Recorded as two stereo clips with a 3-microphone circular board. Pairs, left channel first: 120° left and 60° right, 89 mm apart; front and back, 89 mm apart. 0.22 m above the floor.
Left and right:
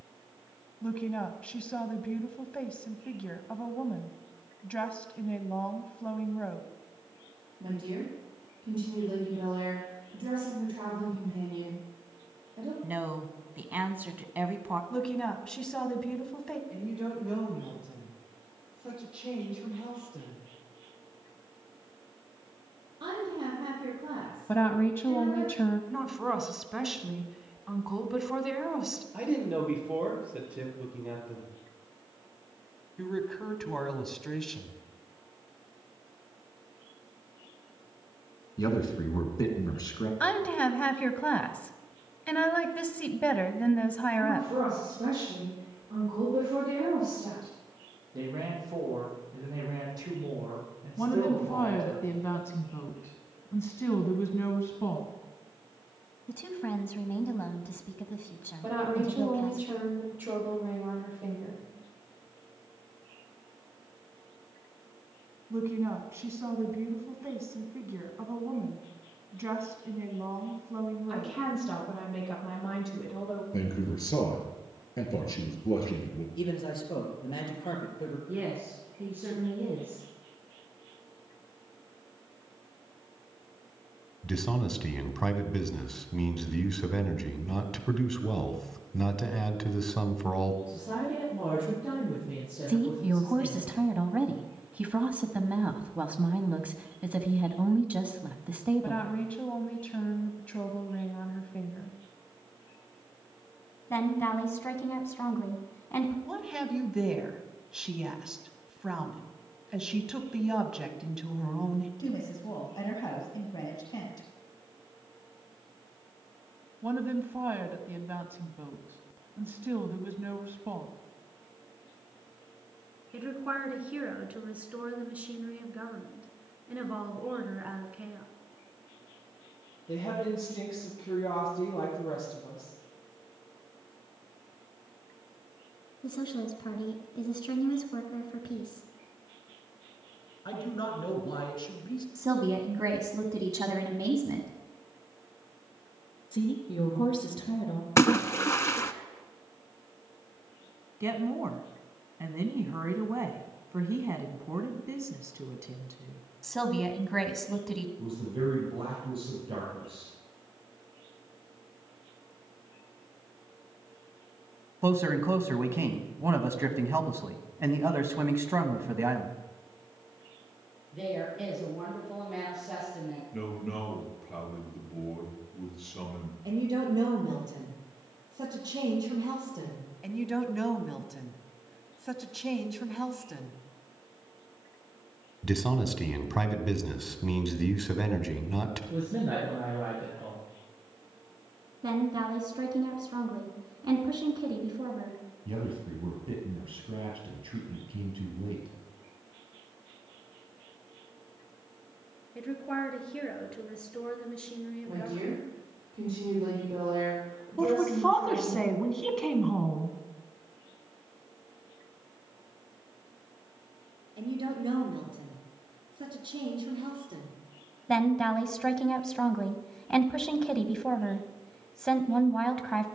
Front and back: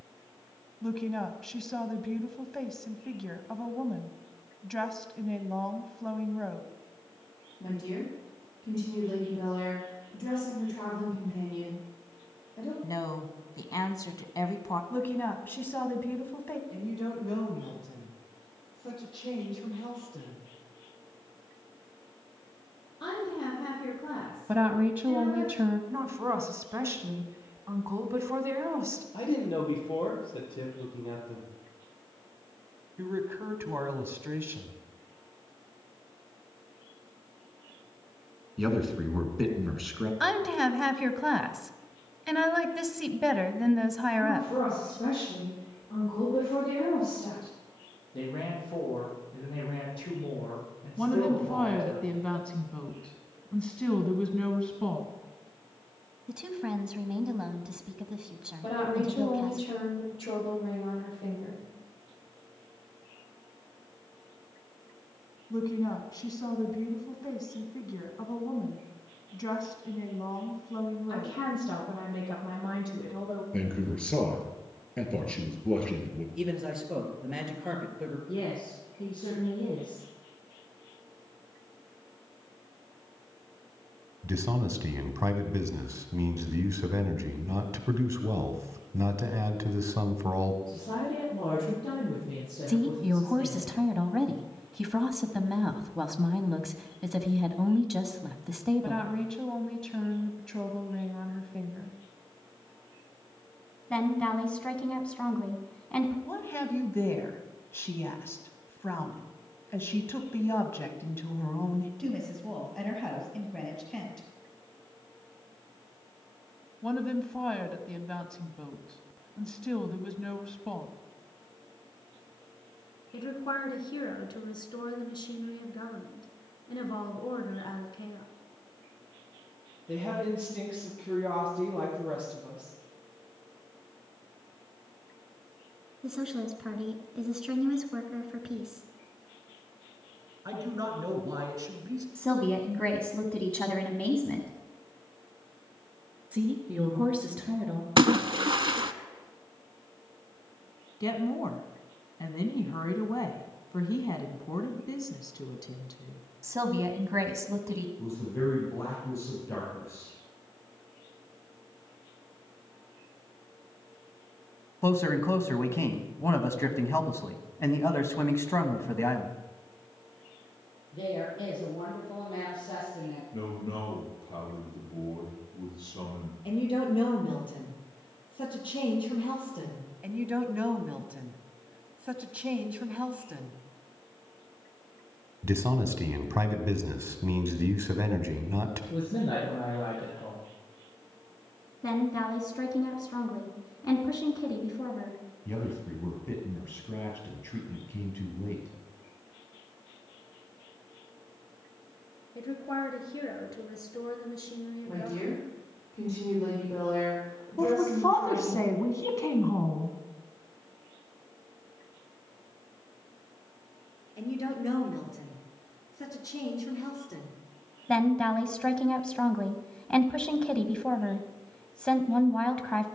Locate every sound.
0.8 s a woman speaking: 75° left, 1.1 m
7.6 s a woman speaking: 35° right, 5 m
12.8 s a woman speaking: straight ahead, 1.5 m
14.9 s a woman speaking: 45° left, 1.8 m
16.7 s a woman speaking: 20° left, 7 m
23.0 s a woman speaking: 30° right, 6 m
24.5 s a woman speaking: 140° left, 1.0 m
25.9 s a woman speaking: 145° right, 1.2 m
29.1 s a man speaking: 15° left, 4.5 m
33.0 s a man speaking: 160° right, 1.3 m
38.6 s a man speaking: 90° left, 2.5 m
40.2 s a woman speaking: 95° left, 1.0 m
44.2 s a woman speaking: 25° right, 7.5 m
48.1 s a man speaking: 20° right, 7 m
51.0 s a woman speaking: 75° left, 1.6 m
56.3 s a woman speaking: 110° left, 1.4 m
58.6 s a woman speaking: 10° left, 7.5 m
65.5 s a woman speaking: 15° right, 2 m
71.1 s a woman speaking: 30° left, 7.5 m
73.5 s a man speaking: 75° left, 3 m
76.3 s a man speaking: 100° left, 3.5 m
78.3 s a woman speaking: 5° left, 2.5 m
84.2 s a man speaking: 155° right, 1.2 m
90.7 s a woman speaking: 15° left, 6 m
92.7 s a woman speaking: 95° right, 1.0 m
98.8 s a woman speaking: 70° left, 1.0 m
103.9 s a woman speaking: 70° left, 1.7 m
106.3 s a woman speaking: 15° left, 1.6 m
112.0 s a woman speaking: 80° left, 5 m
116.8 s a woman speaking: 70° right, 1.1 m
123.1 s a woman speaking: 10° left, 2.0 m
129.9 s a woman speaking: 70° left, 3.5 m
136.0 s a woman speaking: 95° left, 2.5 m
140.4 s a man speaking: 135° left, 3 m
142.2 s a woman speaking: 70° right, 1.3 m
146.3 s a woman speaking: 105° left, 3 m
148.0 s a splash: 175° left, 0.6 m
151.0 s a woman speaking: 15° right, 1.4 m
156.4 s a woman speaking: 155° right, 1.4 m
158.0 s a man speaking: 55° right, 5.5 m
164.8 s a man speaking: 30° right, 1.3 m
170.9 s a woman speaking: 25° left, 5.5 m
173.3 s a man speaking: 35° left, 5 m
176.4 s a woman speaking: 20° right, 5 m
180.0 s a woman speaking: 150° right, 1.1 m
185.4 s a man speaking: 150° right, 1.1 m
188.9 s a man speaking: 5° left, 3 m
191.8 s a woman speaking: 40° right, 3 m
195.4 s a man speaking: 60° right, 4.5 m
202.3 s a woman speaking: 40° left, 3 m
204.9 s a woman speaking: 45° right, 6 m
207.6 s a woman speaking: 40° left, 2 m
214.2 s a woman speaking: 45° right, 3 m
217.9 s a woman speaking: 50° left, 1.0 m